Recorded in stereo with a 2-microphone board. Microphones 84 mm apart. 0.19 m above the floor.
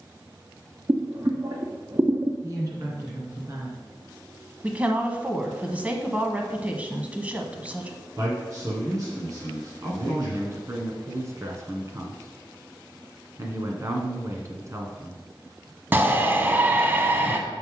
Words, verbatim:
He interrupted her with a laugh. We cannot afford, for the sake of our reputations, to shelter such... Like some instances. I'll phone him to bring the police dress when he comes. And he went down the way to the telephone.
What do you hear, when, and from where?
0.9 s boiling: 45° right (ahead or behind), 1.3 m
2.4 s a woman speaking: 45° right (ahead or behind), 2.5 m
4.6 s a woman speaking: 15° right (ahead or behind), 1.1 m
8.2 s a man speaking: 40° right (ahead or behind), 2.5 m
9.8 s a man speaking: 35° right (ahead or behind), 1.5 m
15.9 s a shout: 25° right (ahead or behind), 1.0 m